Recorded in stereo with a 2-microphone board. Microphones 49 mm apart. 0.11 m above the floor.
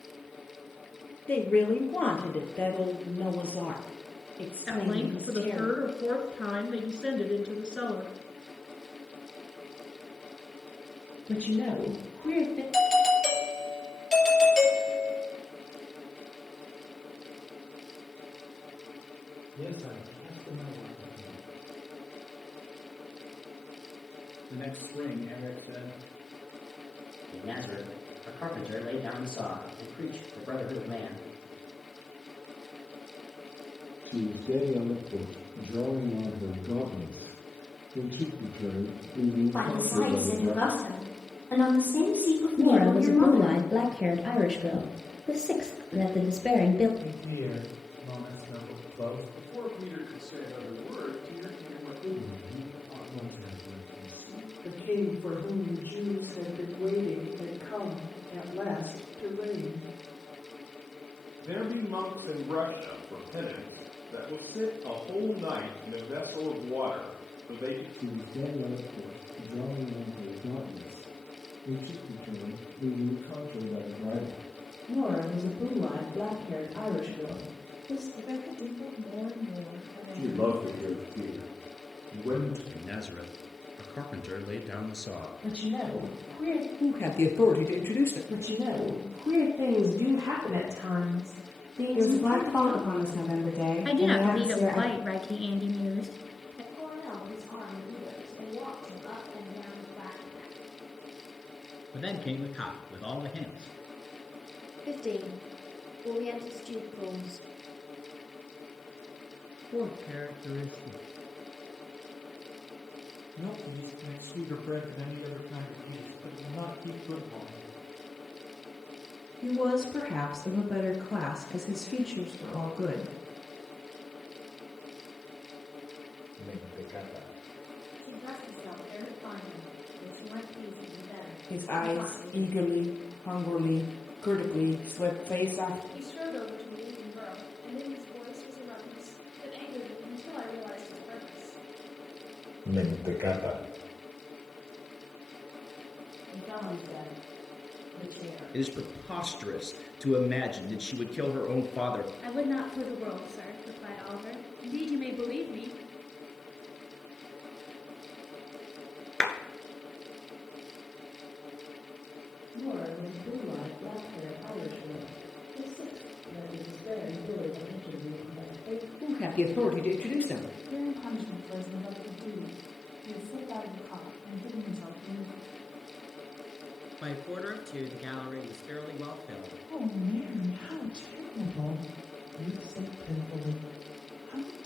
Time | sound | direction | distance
1.3 | a woman speaking | 35° left (ahead or behind) | 1.9 m
4.7 | a woman speaking | 20° right (ahead or behind) | 1.8 m
11.3 | a woman speaking | 25° left (ahead or behind) | 2.5 m
12.7 | a doorbell | 5° left (ahead or behind) | 3 m
19.6 | a man speaking | 35° right (ahead or behind) | 5 m
24.5 | a man speaking | 40° left (ahead or behind) | 2 m
27.3 | a man speaking | 10° left (ahead or behind) | 4.5 m
34.0 | a man speaking | 25° right (ahead or behind) | 4 m
39.5 | a woman speaking | 30° left (ahead or behind) | 5 m
42.6 | a woman speaking | 20° right (ahead or behind) | 2 m
47.0 | a man speaking | 60° left (ahead or behind) | 3 m
49.4 | a man speaking | 5° left (ahead or behind) | 4.5 m
52.0 | a man speaking | 30° left (ahead or behind) | 3 m
54.6 | a woman speaking | 35° left (ahead or behind) | 3.5 m
61.4 | a man speaking | 55° right (ahead or behind) | 3.5 m
67.9 | a man speaking | 55° left (ahead or behind) | 2.5 m
74.9 | a woman speaking | centre (ahead or behind) | 5 m
78.2 | a woman speaking | 60° right (ahead or behind) | 3 m
80.1 | a man speaking | 60° right (ahead or behind) | 3.5 m
82.7 | a man speaking | centre (ahead or behind) | 1.3 m
85.4 | a woman speaking | 20° left (ahead or behind) | 5 m
86.8 | a man speaking | 50° left (ahead or behind) | 1.8 m
88.3 | a woman speaking | 60° right (ahead or behind) | 3 m
92.0 | a woman speaking | 25° left (ahead or behind) | 3 m
93.8 | a woman speaking | 10° right (ahead or behind) | 1.1 m
96.7 | a woman speaking | 15° right (ahead or behind) | 3.5 m
101.9 | a man speaking | 20° left (ahead or behind) | 1.2 m
104.9 | a woman speaking | 10° right (ahead or behind) | 1.8 m
109.7 | a man speaking | 20° right (ahead or behind) | 1.1 m
113.4 | a man speaking | 50° left (ahead or behind) | 2.5 m
119.4 | a woman speaking | 10° left (ahead or behind) | 2 m
126.4 | a man speaking | 35° left (ahead or behind) | 4 m
128.0 | a woman speaking | 50° left (ahead or behind) | 4 m
131.5 | a woman speaking | 40° left (ahead or behind) | 2 m
135.9 | a woman speaking | 10° right (ahead or behind) | 3.5 m
142.7 | a man speaking | 60° right (ahead or behind) | 2.5 m
146.3 | a woman speaking | 25° right (ahead or behind) | 4 m
148.5 | a man speaking | 10° right (ahead or behind) | 1.3 m
152.2 | a woman speaking | 10° right (ahead or behind) | 1.7 m
159.2 | a clap | 15° left (ahead or behind) | 1.4 m
162.5 | a woman speaking | 5° left (ahead or behind) | 5.5 m
169.0 | a man speaking | 30° left (ahead or behind) | 2.5 m
170.7 | a woman speaking | 5° left (ahead or behind) | 4 m
177.0 | a woman speaking | 5° left (ahead or behind) | 1.2 m
179.7 | a woman speaking | 15° right (ahead or behind) | 5.5 m